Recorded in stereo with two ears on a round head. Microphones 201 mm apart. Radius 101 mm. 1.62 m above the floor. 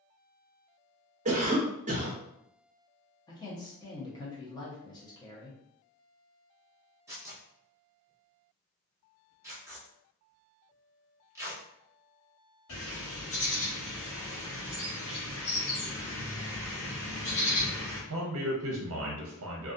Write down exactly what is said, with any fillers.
I can't stand country life, Missus Carey. Can't make up his mind to find a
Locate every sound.
1.2 s a cough: 30° right (ahead or behind), 0.8 m
3.3 s a man speaking: 20° left (ahead or behind), 0.8 m
7.1 s tearing paper: 15° right (ahead or behind), 0.8 m
12.7 s a bird: 65° left (ahead or behind), 1.4 m
18.1 s a man speaking: 70° right (ahead or behind), 0.5 m